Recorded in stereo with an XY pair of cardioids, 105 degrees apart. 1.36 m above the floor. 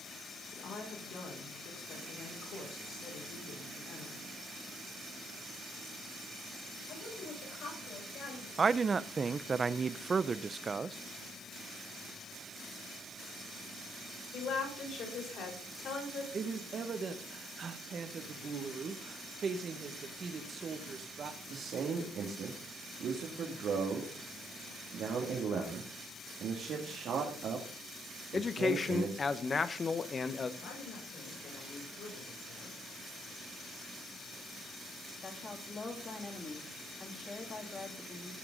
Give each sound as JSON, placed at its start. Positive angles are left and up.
{"t": 0.5, "sound": "a woman speaking", "azimuth_deg": 70, "distance_m": 5.0}
{"t": 6.9, "sound": "a woman speaking", "azimuth_deg": 70, "distance_m": 7.5}
{"t": 8.6, "sound": "a man speaking", "azimuth_deg": -35, "distance_m": 0.6}
{"t": 14.3, "sound": "a woman speaking", "azimuth_deg": 65, "distance_m": 5.5}
{"t": 16.3, "sound": "a woman speaking", "azimuth_deg": -45, "distance_m": 1.6}
{"t": 21.5, "sound": "a man speaking", "azimuth_deg": -65, "distance_m": 2.0}
{"t": 28.3, "sound": "a man speaking", "azimuth_deg": 35, "distance_m": 1.0}
{"t": 30.6, "sound": "a man speaking", "azimuth_deg": 65, "distance_m": 7.5}
{"t": 35.2, "sound": "a woman speaking", "azimuth_deg": 30, "distance_m": 3.0}